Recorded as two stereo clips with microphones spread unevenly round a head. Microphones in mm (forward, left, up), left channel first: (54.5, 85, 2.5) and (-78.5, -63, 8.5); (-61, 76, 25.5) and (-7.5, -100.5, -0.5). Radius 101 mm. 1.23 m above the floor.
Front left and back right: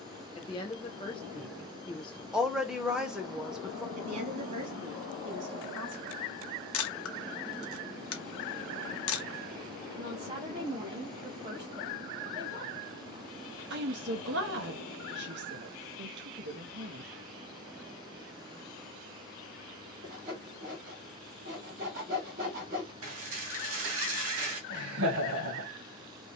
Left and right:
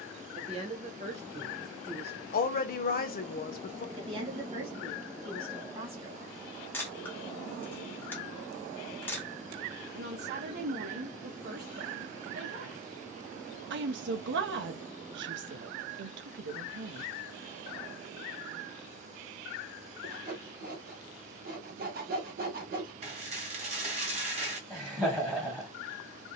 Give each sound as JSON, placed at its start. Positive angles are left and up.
{"t": 0.3, "sound": "a woman speaking", "azimuth_deg": -20, "distance_m": 0.8}
{"t": 2.3, "sound": "a woman speaking", "azimuth_deg": 140, "distance_m": 0.7}
{"t": 4.0, "sound": "a woman speaking", "azimuth_deg": -135, "distance_m": 1.4}
{"t": 6.7, "sound": "a camera shutter", "azimuth_deg": 30, "distance_m": 0.6}
{"t": 9.9, "sound": "a woman speaking", "azimuth_deg": -65, "distance_m": 0.6}
{"t": 13.7, "sound": "a woman speaking", "azimuth_deg": -95, "distance_m": 0.6}
{"t": 20.0, "sound": "sawing", "azimuth_deg": -100, "distance_m": 1.5}
{"t": 23.0, "sound": "dishes clattering", "azimuth_deg": -130, "distance_m": 1.3}
{"t": 24.7, "sound": "laughter", "azimuth_deg": -160, "distance_m": 0.8}